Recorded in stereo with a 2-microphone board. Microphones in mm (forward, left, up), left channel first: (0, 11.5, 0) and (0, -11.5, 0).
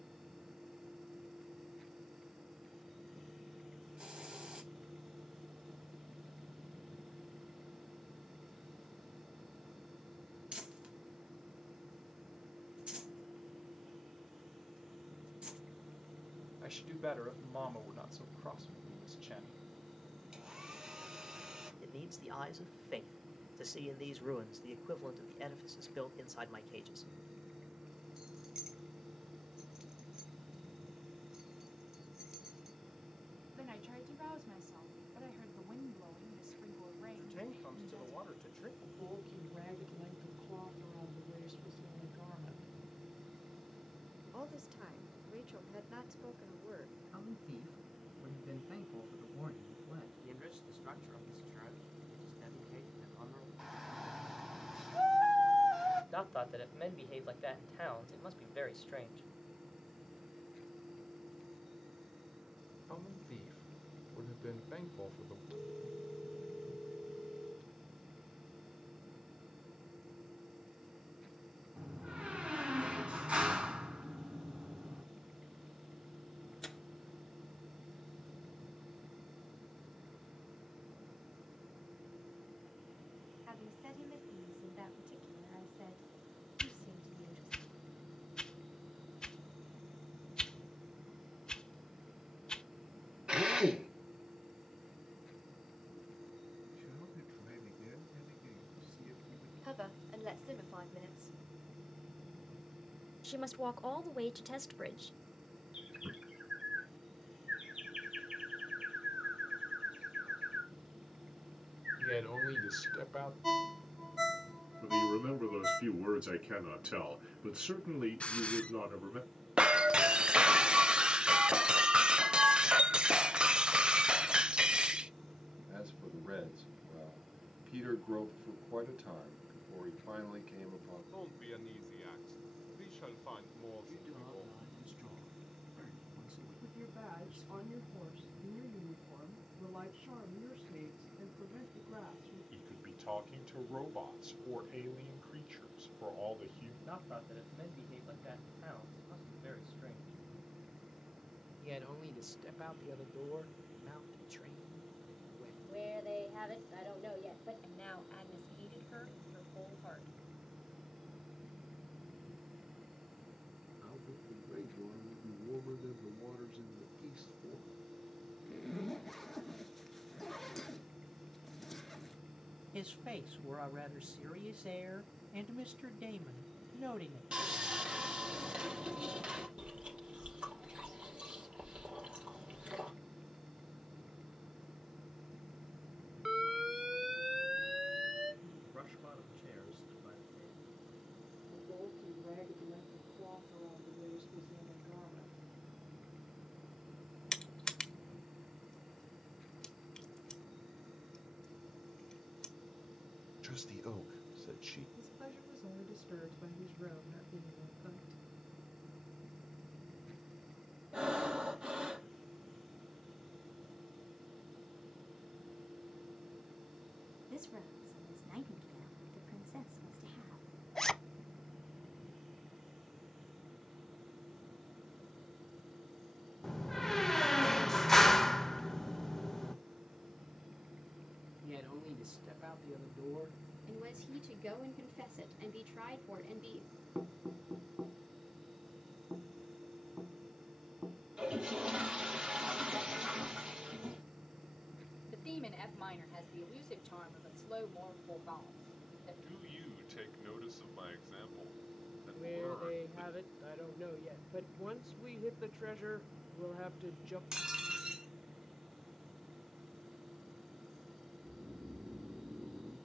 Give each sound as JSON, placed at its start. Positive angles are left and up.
{"t": 4.0, "sound": "a hiss", "side_deg": -60, "distance_m": 3.0}
{"t": 10.5, "sound": "crumpling", "side_deg": -65, "distance_m": 3.5}
{"t": 16.6, "sound": "a man speaking", "side_deg": -20, "distance_m": 1.8}
{"t": 20.3, "sound": "a hair dryer", "side_deg": -35, "distance_m": 4.0}
{"t": 21.8, "sound": "a man speaking", "side_deg": -15, "distance_m": 1.3}
{"t": 28.2, "sound": "keys jangling", "side_deg": -30, "distance_m": 1.9}
{"t": 33.5, "sound": "a woman speaking", "side_deg": -55, "distance_m": 3.0}
{"t": 37.1, "sound": "a man speaking", "side_deg": 25, "distance_m": 1.0}
{"t": 38.8, "sound": "a woman speaking", "side_deg": -25, "distance_m": 3.0}
{"t": 44.3, "sound": "a woman speaking", "side_deg": -30, "distance_m": 1.0}
{"t": 47.1, "sound": "a man speaking", "side_deg": -35, "distance_m": 3.5}
{"t": 50.2, "sound": "a man speaking", "side_deg": -45, "distance_m": 2.5}
{"t": 53.6, "sound": "a shout", "side_deg": -25, "distance_m": 2.0}
{"t": 56.1, "sound": "a man speaking", "side_deg": 20, "distance_m": 1.6}
{"t": 62.9, "sound": "a man speaking", "side_deg": 25, "distance_m": 1.5}
{"t": 65.5, "sound": "a phone ringing", "side_deg": -80, "distance_m": 5.5}
{"t": 71.8, "sound": "a door slam", "side_deg": -75, "distance_m": 2.5}
{"t": 76.6, "sound": "tearing paper", "side_deg": 15, "distance_m": 0.9}
{"t": 83.5, "sound": "a woman speaking", "side_deg": -70, "distance_m": 3.0}
{"t": 86.6, "sound": "a whoosh", "side_deg": 40, "distance_m": 0.9}
{"t": 93.3, "sound": "a drill", "side_deg": -50, "distance_m": 4.5}
{"t": 96.7, "sound": "a man speaking", "side_deg": -80, "distance_m": 6.5}
{"t": 99.6, "sound": "a woman speaking", "side_deg": -45, "distance_m": 1.8}
{"t": 103.2, "sound": "a woman speaking", "side_deg": -5, "distance_m": 1.0}
{"t": 105.7, "sound": "a bird", "side_deg": -75, "distance_m": 2.5}
{"t": 112.0, "sound": "a man speaking", "side_deg": 5, "distance_m": 1.5}
{"t": 113.4, "sound": "a ringtone", "side_deg": -5, "distance_m": 0.6}
{"t": 114.8, "sound": "a man speaking", "side_deg": -55, "distance_m": 4.5}
{"t": 118.2, "sound": "a hiss", "side_deg": 75, "distance_m": 0.6}
{"t": 119.6, "sound": "breaking glass", "side_deg": -50, "distance_m": 0.5}
{"t": 125.7, "sound": "a man speaking", "side_deg": -65, "distance_m": 3.0}
{"t": 131.1, "sound": "a man speaking", "side_deg": 20, "distance_m": 1.2}
{"t": 133.8, "sound": "a man speaking", "side_deg": -60, "distance_m": 3.0}
{"t": 136.6, "sound": "a woman speaking", "side_deg": -70, "distance_m": 4.0}
{"t": 142.5, "sound": "a man speaking", "side_deg": -40, "distance_m": 2.0}
{"t": 146.9, "sound": "a man speaking", "side_deg": -45, "distance_m": 1.9}
{"t": 151.6, "sound": "a man speaking", "side_deg": -15, "distance_m": 1.0}
{"t": 155.7, "sound": "a woman speaking", "side_deg": -30, "distance_m": 2.0}
{"t": 157.6, "sound": "a woman speaking", "side_deg": 40, "distance_m": 1.5}
{"t": 163.8, "sound": "a man speaking", "side_deg": -55, "distance_m": 4.5}
{"t": 168.5, "sound": "a zipper", "side_deg": 5, "distance_m": 0.9}
{"t": 172.7, "sound": "a man speaking", "side_deg": -60, "distance_m": 2.0}
{"t": 177.3, "sound": "sawing", "side_deg": -60, "distance_m": 4.5}
{"t": 179.6, "sound": "chewing", "side_deg": -80, "distance_m": 6.0}
{"t": 186.2, "sound": "an alarm", "side_deg": -20, "distance_m": 1.4}
{"t": 188.4, "sound": "a man speaking", "side_deg": -40, "distance_m": 4.0}
{"t": 191.5, "sound": "a woman speaking", "side_deg": -65, "distance_m": 4.0}
{"t": 197.3, "sound": "crushing", "side_deg": 30, "distance_m": 1.4}
{"t": 203.4, "sound": "a man speaking", "side_deg": -25, "distance_m": 0.9}
{"t": 205.0, "sound": "a woman speaking", "side_deg": -70, "distance_m": 5.0}
{"t": 210.9, "sound": "breathing", "side_deg": -60, "distance_m": 5.0}
{"t": 217.3, "sound": "a woman speaking", "side_deg": -60, "distance_m": 3.0}
{"t": 220.8, "sound": "a zipper", "side_deg": 25, "distance_m": 0.6}
{"t": 226.4, "sound": "a door slam", "side_deg": 15, "distance_m": 0.8}
{"t": 231.4, "sound": "a man speaking", "side_deg": -55, "distance_m": 3.0}
{"t": 233.7, "sound": "a woman speaking", "side_deg": -80, "distance_m": 6.0}
{"t": 236.9, "sound": "knocking", "side_deg": -70, "distance_m": 3.0}
{"t": 241.2, "sound": "a toilet flushing", "side_deg": -50, "distance_m": 3.5}
{"t": 245.1, "sound": "a woman speaking", "side_deg": 25, "distance_m": 1.3}
{"t": 249.2, "sound": "a man speaking", "side_deg": -25, "distance_m": 1.9}
{"t": 252.2, "sound": "a woman speaking", "side_deg": -15, "distance_m": 0.9}
{"t": 257.3, "sound": "dishes clattering", "side_deg": -40, "distance_m": 2.5}
{"t": 261.2, "sound": "snoring", "side_deg": -65, "distance_m": 5.5}